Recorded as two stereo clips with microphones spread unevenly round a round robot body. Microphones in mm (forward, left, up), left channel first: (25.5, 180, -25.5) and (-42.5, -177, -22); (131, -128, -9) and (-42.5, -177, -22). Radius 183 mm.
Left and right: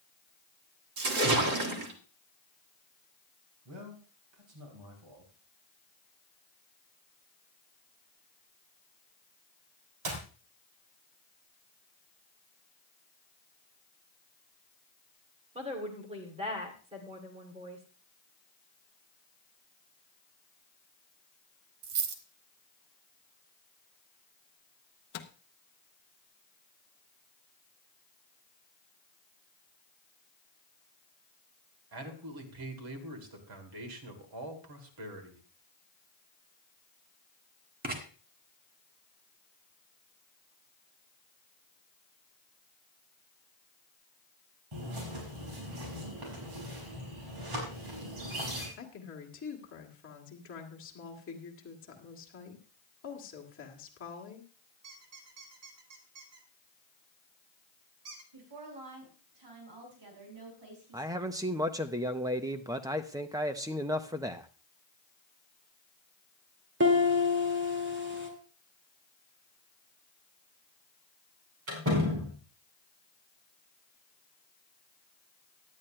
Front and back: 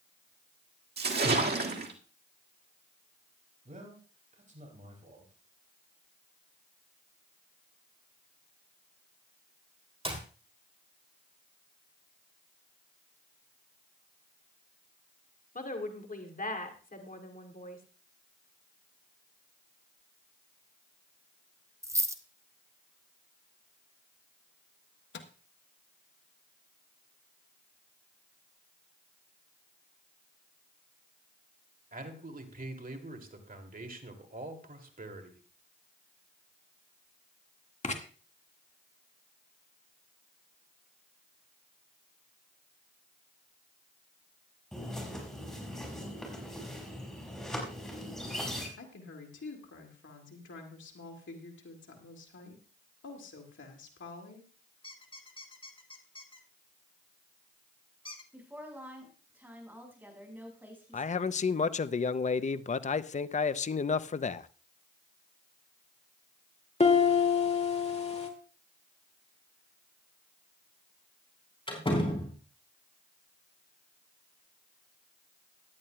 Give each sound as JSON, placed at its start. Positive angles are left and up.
{"t": 1.0, "sound": "a splash", "azimuth_deg": -140, "distance_m": 1.7}
{"t": 3.6, "sound": "a man speaking", "azimuth_deg": -120, "distance_m": 4.5}
{"t": 10.1, "sound": "a clap", "azimuth_deg": -105, "distance_m": 3.5}
{"t": 15.6, "sound": "a woman speaking", "azimuth_deg": -25, "distance_m": 2.5}
{"t": 21.8, "sound": "a dropped coin", "azimuth_deg": -90, "distance_m": 1.5}
{"t": 25.1, "sound": "a microwave", "azimuth_deg": 30, "distance_m": 0.7}
{"t": 31.9, "sound": "a man speaking", "azimuth_deg": -130, "distance_m": 2.5}
{"t": 37.8, "sound": "writing", "azimuth_deg": -35, "distance_m": 1.6}
{"t": 44.7, "sound": "a bird", "azimuth_deg": -70, "distance_m": 5.5}
{"t": 48.8, "sound": "a woman speaking", "azimuth_deg": 25, "distance_m": 2.0}
{"t": 54.8, "sound": "a squeak", "azimuth_deg": -50, "distance_m": 1.6}
{"t": 58.3, "sound": "a woman speaking", "azimuth_deg": -85, "distance_m": 6.5}
{"t": 60.9, "sound": "a man speaking", "azimuth_deg": -25, "distance_m": 0.5}
{"t": 66.8, "sound": "a piano", "azimuth_deg": -40, "distance_m": 2.0}
{"t": 71.7, "sound": "a door slam", "azimuth_deg": -45, "distance_m": 4.5}